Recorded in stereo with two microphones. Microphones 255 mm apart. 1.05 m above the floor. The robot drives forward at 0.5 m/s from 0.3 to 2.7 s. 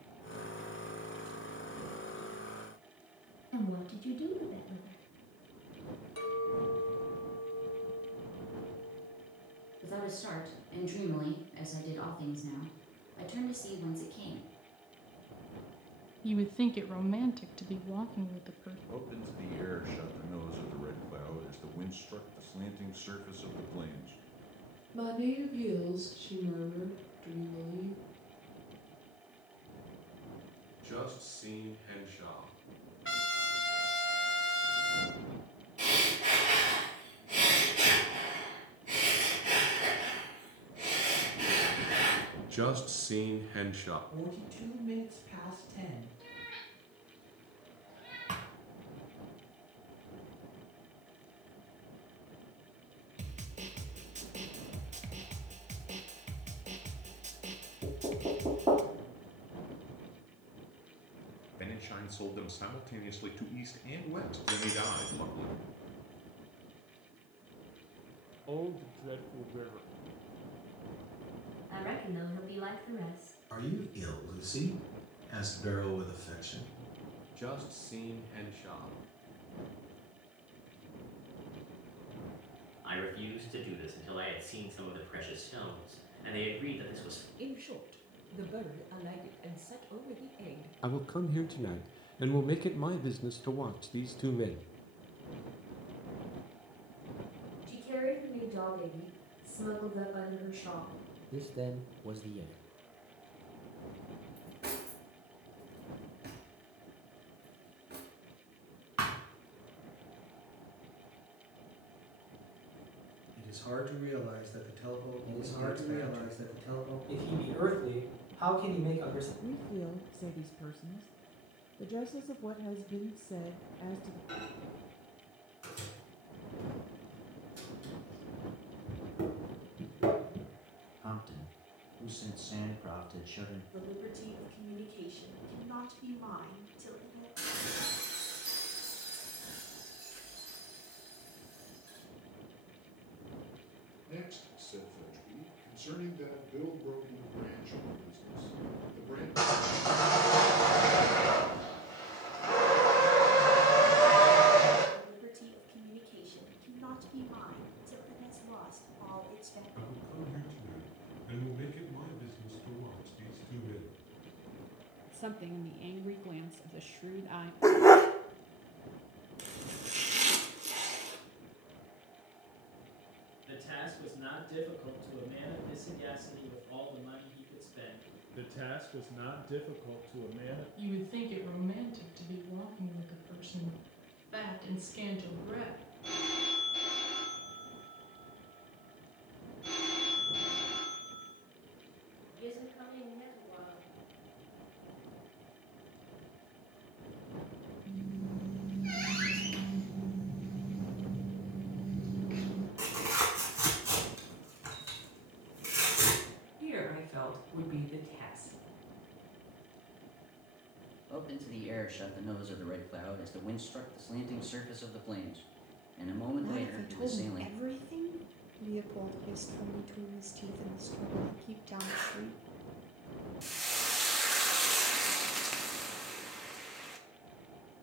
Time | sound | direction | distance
3.5 | a woman speaking | 55° left (ahead or behind) | 2.0 m
6.2 | a clink | 80° left | 1.5 m
9.8 | a woman speaking | 45° left (ahead or behind) | 3 m
16.2 | a woman speaking | 5° left (ahead or behind) | 0.6 m
18.9 | a man speaking | 10° right (ahead or behind) | 1.2 m
24.9 | a woman speaking | 25° right (ahead or behind) | 2.5 m
30.8 | a man speaking | 60° right (ahead or behind) | 4 m
33.0 | a trumpet | 45° left (ahead or behind) | 0.8 m
35.8 | breathing | 30° right (ahead or behind) | 3 m
42.5 | a man speaking | 55° right (ahead or behind) | 0.7 m
44.1 | a woman speaking | 40° right (ahead or behind) | 3.5 m
46.2 | a cat meowing | centre (ahead or behind) | 4.5 m
48.3 | a thud | 25° right (ahead or behind) | 0.9 m
53.2 | a snare drum | 25° right (ahead or behind) | 0.6 m
57.8 | knocking | 20° right (ahead or behind) | 1.9 m
61.6 | a man speaking | 40° left (ahead or behind) | 1.1 m
64.5 | cutlery clinking | 15° right (ahead or behind) | 0.7 m
68.5 | a man speaking | 20° right (ahead or behind) | 0.5 m
71.7 | a woman speaking | 10° right (ahead or behind) | 5.5 m
73.5 | a man speaking | 10° left (ahead or behind) | 3.5 m
77.4 | a man speaking | 5° right (ahead or behind) | 1.1 m
82.8 | a man speaking | 60° right (ahead or behind) | 4 m
87.4 | a woman speaking | 35° right (ahead or behind) | 1.3 m
90.8 | a man speaking | 15° left (ahead or behind) | 0.5 m
97.7 | a woman speaking | 80° right | 2.5 m
101.3 | a man speaking | 20° right (ahead or behind) | 0.8 m
104.4 | cutlery clinking | 35° right (ahead or behind) | 1.0 m
109.0 | a thud | 75° right (ahead or behind) | 1.4 m
113.4 | a man speaking | 55° right (ahead or behind) | 2 m
115.3 | a man speaking | 65° right (ahead or behind) | 2.5 m
117.1 | a man speaking | 20° right (ahead or behind) | 5.5 m
119.4 | a woman speaking | 15° left (ahead or behind) | 0.5 m
124.3 | a microwave | 60° right (ahead or behind) | 2.5 m
131.0 | a man speaking | 15° right (ahead or behind) | 1.6 m
133.7 | a woman speaking | 70° right (ahead or behind) | 2 m
137.4 | dishes clattering | 60° right (ahead or behind) | 4 m
144.1 | a man speaking | 35° right (ahead or behind) | 4.5 m
149.4 | sawing | 10° left (ahead or behind) | 2 m
154.9 | a woman speaking | 70° right (ahead or behind) | 1.5 m
159.8 | a man speaking | 60° left (ahead or behind) | 3 m
165.1 | a woman speaking | 25° right (ahead or behind) | 0.7 m
167.6 | a dog barking | 10° left (ahead or behind) | 0.6 m
169.4 | chopping | 25° right (ahead or behind) | 0.8 m
173.5 | a man speaking | 75° right (ahead or behind) | 3 m
178.4 | a man speaking | 45° right (ahead or behind) | 0.7 m
180.8 | a woman speaking | 50° right (ahead or behind) | 3.5 m
186.0 | a phone ringing | centre (ahead or behind) | 3 m
192.3 | a woman speaking | 45° left (ahead or behind) | 3 m
197.9 | a squeak | 30° right (ahead or behind) | 1.5 m
202.8 | tearing paper | 10° right (ahead or behind) | 2 m
206.6 | a woman speaking | 80° right | 3.5 m
211.1 | a man speaking | 5° left (ahead or behind) | 2.5 m
216.4 | a woman speaking | 25° right (ahead or behind) | 1.2 m
221.8 | a zipper | 60° right (ahead or behind) | 1.6 m
223.4 | frying | centre (ahead or behind) | 0.9 m